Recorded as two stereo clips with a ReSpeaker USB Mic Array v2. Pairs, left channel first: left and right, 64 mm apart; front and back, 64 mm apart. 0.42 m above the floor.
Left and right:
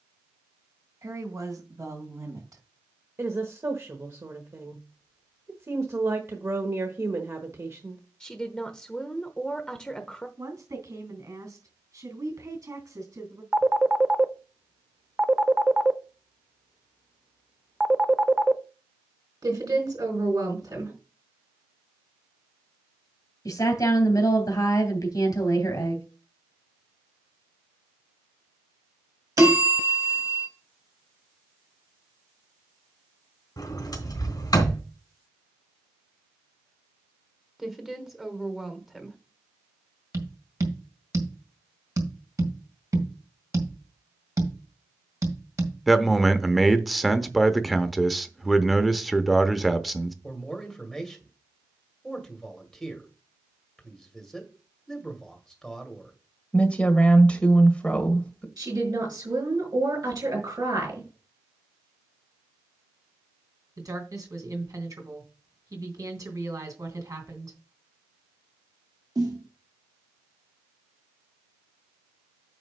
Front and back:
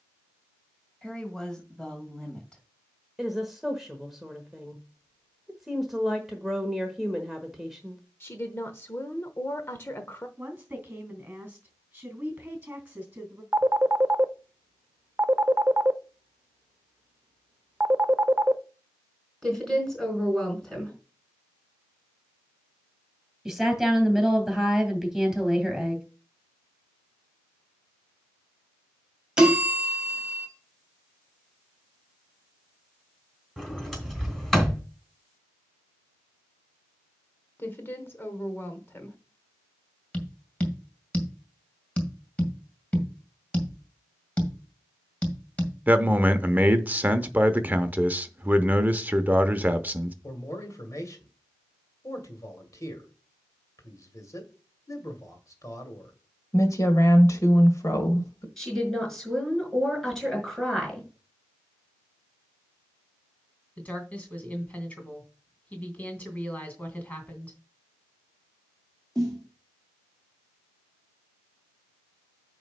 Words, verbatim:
Harry was the limit. It is a sociable sort of thing. It seems to like to grow near human habitation. She did not swoon or utter a cry. Once they came and asked, should we pay taxes to the... Diffidence overwhelmed him. She sat down in the middle of the hive and began to lay her egg. Diffidence overwhelmed him. That moment, a maid sent by the Countess, who had noticed her daughter's absence. For more information, or to volunteer, please visit LibriVox dot org. Mitya ran to and fro. She did not swoon or utter a cry. The darkness was impenetrable. He began to realize what had happened.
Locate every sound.
1.0 s a woman speaking: 80° right, 2.5 m
3.2 s a woman speaking: 95° right, 1.1 m
8.2 s a woman speaking: 15° left, 0.9 m
10.4 s a woman speaking: 115° right, 3 m
13.5 s a phone ringing: 155° right, 0.6 m
19.4 s a woman speaking: 85° right, 4.5 m
23.4 s a woman speaking: 95° left, 3 m
29.4 s a bell: 100° right, 1.8 m
33.6 s a sliding door: 85° left, 2.5 m
37.6 s a woman speaking: 10° right, 1.4 m
40.1 s tapping: 65° right, 2 m
45.9 s a man speaking: 175° right, 0.8 m
50.2 s a man speaking: 5° left, 2 m
56.5 s a woman speaking: 20° left, 1.6 m
58.6 s a woman speaking: 85° right, 4.5 m
63.8 s a woman speaking: 65° right, 3 m
69.2 s a snare drum: 85° right, 3.5 m